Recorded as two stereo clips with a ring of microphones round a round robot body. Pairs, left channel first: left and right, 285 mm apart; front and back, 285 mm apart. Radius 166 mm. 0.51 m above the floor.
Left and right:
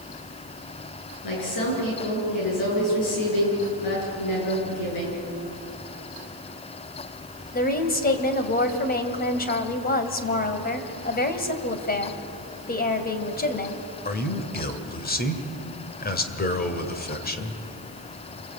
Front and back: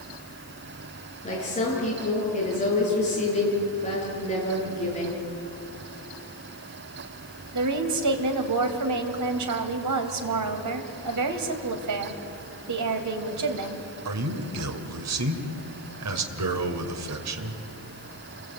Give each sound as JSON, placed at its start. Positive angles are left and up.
{"t": 1.2, "sound": "a woman speaking", "azimuth_deg": 70, "distance_m": 9.0}
{"t": 7.5, "sound": "a woman speaking", "azimuth_deg": 150, "distance_m": 3.0}
{"t": 14.1, "sound": "a man speaking", "azimuth_deg": 150, "distance_m": 2.0}